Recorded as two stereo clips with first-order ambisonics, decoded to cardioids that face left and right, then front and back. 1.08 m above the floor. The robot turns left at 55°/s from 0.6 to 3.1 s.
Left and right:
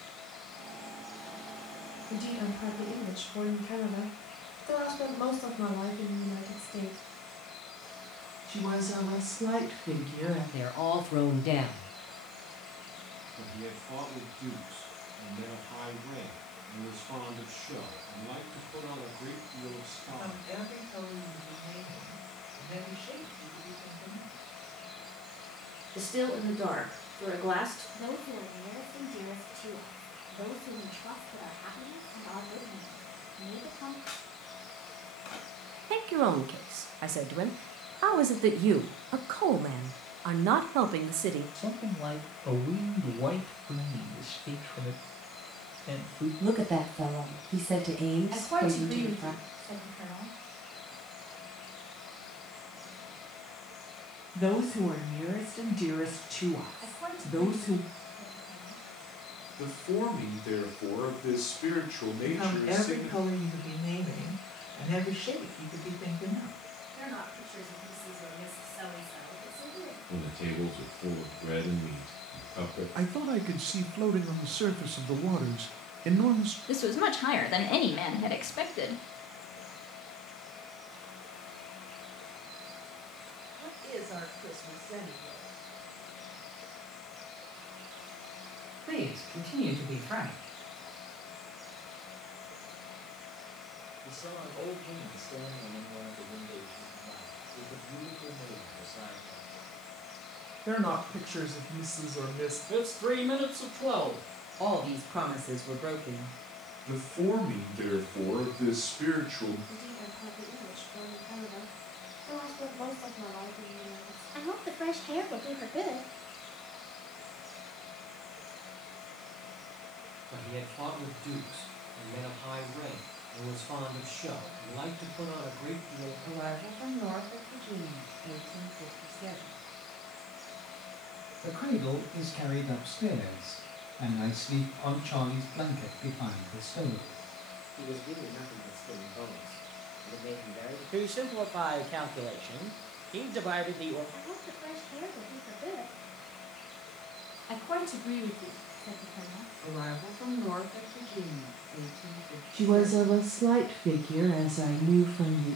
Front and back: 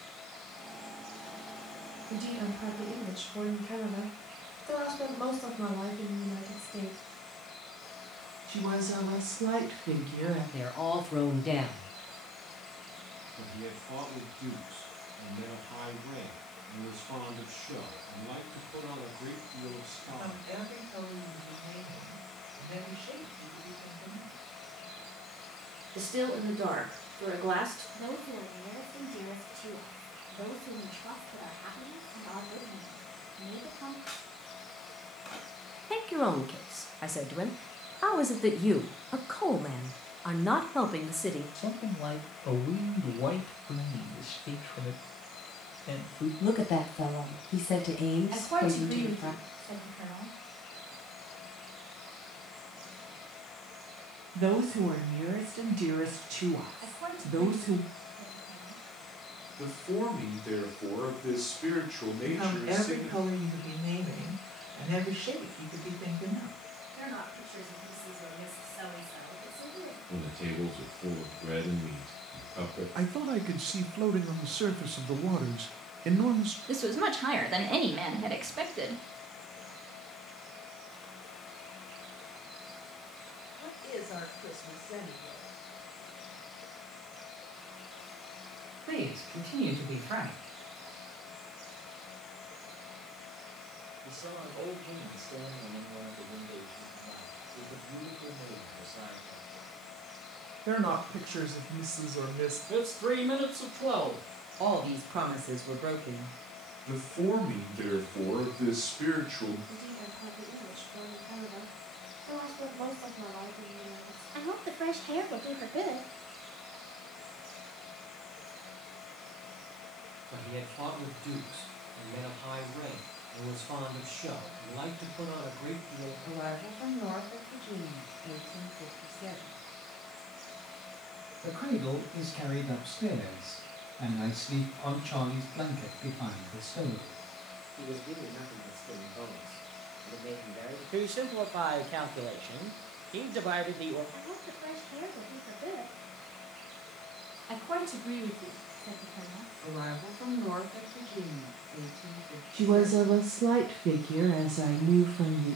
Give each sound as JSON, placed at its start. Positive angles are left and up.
{"t": 2.1, "sound": "a woman speaking", "azimuth_deg": 145, "distance_m": 1.7}
{"t": 8.5, "sound": "a woman speaking", "azimuth_deg": -175, "distance_m": 1.4}
{"t": 10.5, "sound": "a man speaking", "azimuth_deg": 75, "distance_m": 0.8}
{"t": 13.4, "sound": "a man speaking", "azimuth_deg": -135, "distance_m": 1.8}
{"t": 20.0, "sound": "a woman speaking", "azimuth_deg": 160, "distance_m": 3.5}
{"t": 25.9, "sound": "a woman speaking", "azimuth_deg": 170, "distance_m": 2.5}
{"t": 27.9, "sound": "a woman speaking", "azimuth_deg": 130, "distance_m": 2.5}
{"t": 34.1, "sound": "a crack", "azimuth_deg": 90, "distance_m": 1.1}
{"t": 35.9, "sound": "a woman speaking", "azimuth_deg": -85, "distance_m": 0.5}
{"t": 41.5, "sound": "a man speaking", "azimuth_deg": 35, "distance_m": 0.9}
{"t": 46.4, "sound": "a woman speaking", "azimuth_deg": -30, "distance_m": 1.2}
{"t": 48.3, "sound": "a woman speaking", "azimuth_deg": -145, "distance_m": 1.8}
{"t": 54.4, "sound": "a woman speaking", "azimuth_deg": 165, "distance_m": 0.8}
{"t": 56.8, "sound": "a woman speaking", "azimuth_deg": -175, "distance_m": 1.2}
{"t": 59.6, "sound": "a man speaking", "azimuth_deg": 100, "distance_m": 1.5}
{"t": 62.2, "sound": "a woman speaking", "azimuth_deg": 150, "distance_m": 3.0}
{"t": 67.0, "sound": "a woman speaking", "azimuth_deg": -145, "distance_m": 2.5}
{"t": 70.1, "sound": "a man speaking", "azimuth_deg": 105, "distance_m": 1.8}
{"t": 73.0, "sound": "a man speaking", "azimuth_deg": -130, "distance_m": 0.6}
{"t": 76.7, "sound": "a woman speaking", "azimuth_deg": 120, "distance_m": 0.8}
{"t": 83.6, "sound": "a woman speaking", "azimuth_deg": -35, "distance_m": 1.1}
{"t": 88.9, "sound": "a man speaking", "azimuth_deg": -155, "distance_m": 2.0}
{"t": 94.0, "sound": "a man speaking", "azimuth_deg": 155, "distance_m": 3.0}
{"t": 100.7, "sound": "a woman speaking", "azimuth_deg": -175, "distance_m": 1.0}
{"t": 102.7, "sound": "a man speaking", "azimuth_deg": -135, "distance_m": 1.3}
{"t": 104.6, "sound": "a woman speaking", "azimuth_deg": -170, "distance_m": 1.1}
{"t": 106.9, "sound": "a man speaking", "azimuth_deg": -145, "distance_m": 2.0}
{"t": 109.7, "sound": "a woman speaking", "azimuth_deg": 160, "distance_m": 3.0}
{"t": 114.3, "sound": "a woman speaking", "azimuth_deg": 175, "distance_m": 0.8}
{"t": 120.3, "sound": "a man speaking", "azimuth_deg": -145, "distance_m": 1.4}
{"t": 126.2, "sound": "a woman speaking", "azimuth_deg": -50, "distance_m": 1.0}
{"t": 131.4, "sound": "a man speaking", "azimuth_deg": 105, "distance_m": 3.0}
{"t": 137.8, "sound": "a man speaking", "azimuth_deg": 120, "distance_m": 2.0}
{"t": 140.9, "sound": "a man speaking", "azimuth_deg": -150, "distance_m": 0.6}
{"t": 144.1, "sound": "a woman speaking", "azimuth_deg": 165, "distance_m": 1.3}
{"t": 147.5, "sound": "a woman speaking", "azimuth_deg": 130, "distance_m": 1.1}
{"t": 149.6, "sound": "a woman speaking", "azimuth_deg": 150, "distance_m": 3.5}
{"t": 152.5, "sound": "a woman speaking", "azimuth_deg": -145, "distance_m": 0.5}